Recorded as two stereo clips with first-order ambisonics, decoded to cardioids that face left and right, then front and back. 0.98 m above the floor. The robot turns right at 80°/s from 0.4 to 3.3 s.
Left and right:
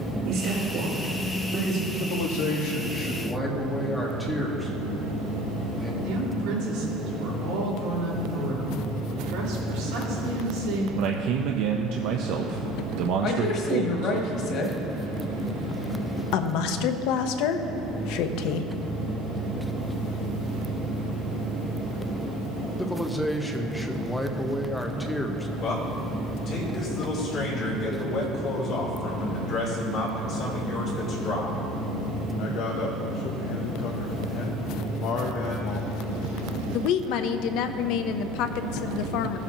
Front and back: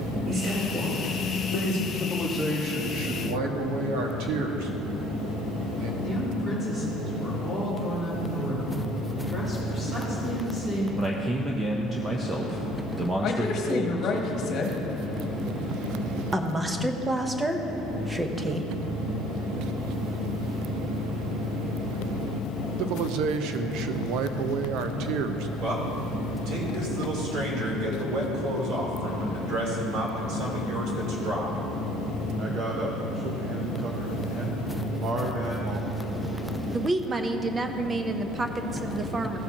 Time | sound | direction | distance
0.2 | a woman speaking | 95° right | 2.5 m
2.0 | a man speaking | 70° left | 1.4 m
6.0 | a woman speaking | 105° right | 4 m
10.9 | a man speaking | 105° right | 0.6 m
13.2 | a man speaking | 50° left | 1.4 m
16.3 | a woman speaking | 100° left | 0.7 m
22.8 | a man speaking | 175° left | 0.6 m
25.6 | a man speaking | 145° left | 3 m
32.4 | a man speaking | 125° left | 0.7 m
36.7 | a woman speaking | 110° left | 0.5 m